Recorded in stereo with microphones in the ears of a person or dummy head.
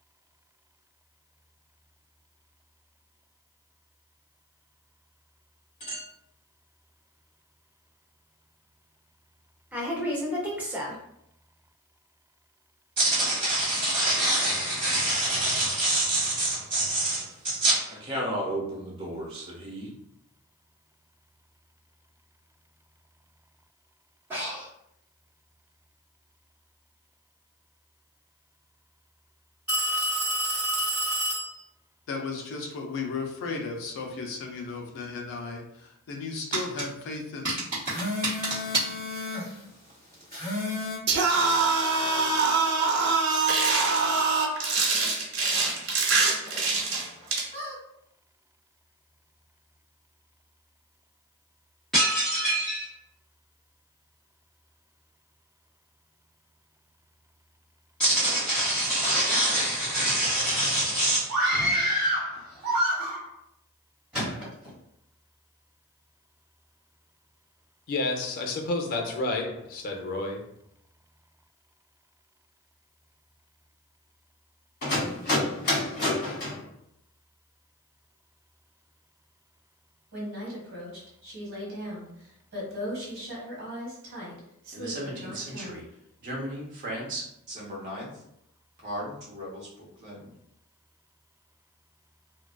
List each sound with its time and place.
5.8 s a clink: 35° left (ahead or behind), 1.3 m
9.7 s a woman speaking: 5° right (ahead or behind), 0.6 m
13.0 s tearing paper: 30° right (ahead or behind), 1.3 m
17.9 s a man speaking: 30° right (ahead or behind), 0.9 m
24.3 s breathing: 15° right (ahead or behind), 1.0 m
29.7 s a phone ringing: 5° right (ahead or behind), 1.4 m
32.1 s a man speaking: 65° left (ahead or behind), 0.5 m
36.5 s tapping: 20° right (ahead or behind), 0.8 m
37.9 s a phone buzzing: 20° right (ahead or behind), 1.2 m
41.1 s a scream: 70° right (ahead or behind), 0.5 m
43.5 s crushing: 75° right (ahead or behind), 1.0 m
47.5 s a squeak: 40° right (ahead or behind), 1.9 m
51.9 s dishes clattering: centre (ahead or behind), 0.9 m
58.0 s tearing paper: 5° left (ahead or behind), 0.5 m
61.3 s a scream: 55° right (ahead or behind), 1.3 m
64.1 s a thud: 5° right (ahead or behind), 1.4 m
67.9 s a man speaking: 50° left (ahead or behind), 0.5 m
74.8 s a rattle: 35° left (ahead or behind), 1.5 m
80.1 s a woman speaking: 65° right (ahead or behind), 1.3 m
84.7 s a man speaking: 50° right (ahead or behind), 0.8 m
87.5 s a man speaking: 40° right (ahead or behind), 0.8 m